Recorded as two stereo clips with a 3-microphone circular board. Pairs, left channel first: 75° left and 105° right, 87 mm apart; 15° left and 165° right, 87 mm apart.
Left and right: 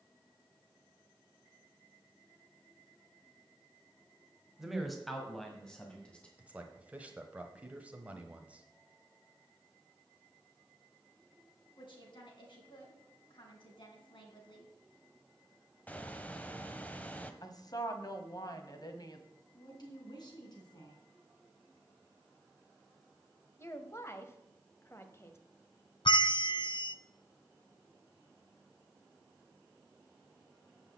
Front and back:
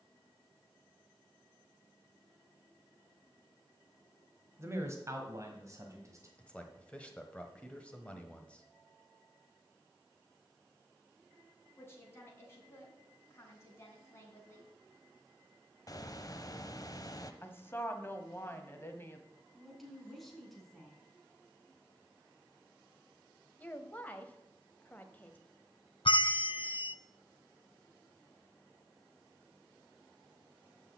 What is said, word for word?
The mirror's outline of the subject is typical. It's like the fish that brought Peter some money once. Would she have done it if she could? Commented Dennis languidly. I saw no wine at any of... What do you wish me to say? Your wife? Cried Katie.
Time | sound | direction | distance
4.6 | a man speaking | 170° left | 1.4 m
6.4 | a man speaking | 45° right | 1.1 m
11.8 | a woman speaking | 75° left | 3 m
15.9 | a bird | 10° left | 0.9 m
17.4 | a woman speaking | 70° left | 1.3 m
19.5 | a woman speaking | 105° left | 3 m
23.6 | a woman speaking | 65° left | 1.0 m
26.1 | a bell | 40° left | 0.5 m